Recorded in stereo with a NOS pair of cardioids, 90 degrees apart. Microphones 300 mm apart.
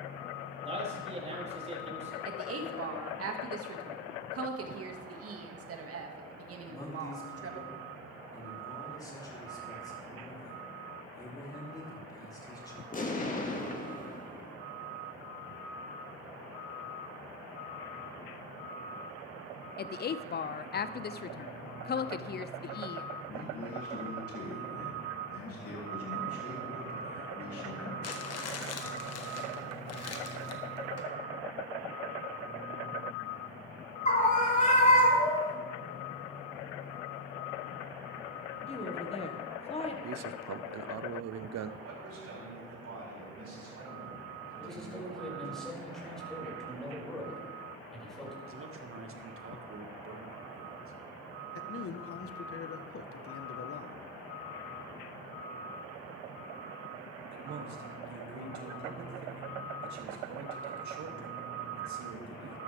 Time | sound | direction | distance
0.7 | a man speaking | 20° right | 4 m
2.2 | a woman speaking | 50° right | 2 m
6.7 | a man speaking | 10° left | 3 m
12.9 | an explosion | 30° left | 2 m
19.8 | a woman speaking | 35° left | 0.5 m
23.3 | a man speaking | 50° left | 3.5 m
28.0 | crumpling | 55° left | 1.6 m
34.0 | a scream | 25° left | 5.5 m
38.7 | a woman speaking | 20° left | 1.9 m
40.0 | a man speaking | 60° right | 0.8 m
41.8 | a man speaking | 55° right | 6.5 m
44.6 | a man speaking | straight ahead | 6 m
48.5 | a man speaking | 45° right | 2 m
51.5 | a man speaking | 50° left | 1.3 m
57.3 | a man speaking | 65° right | 2.5 m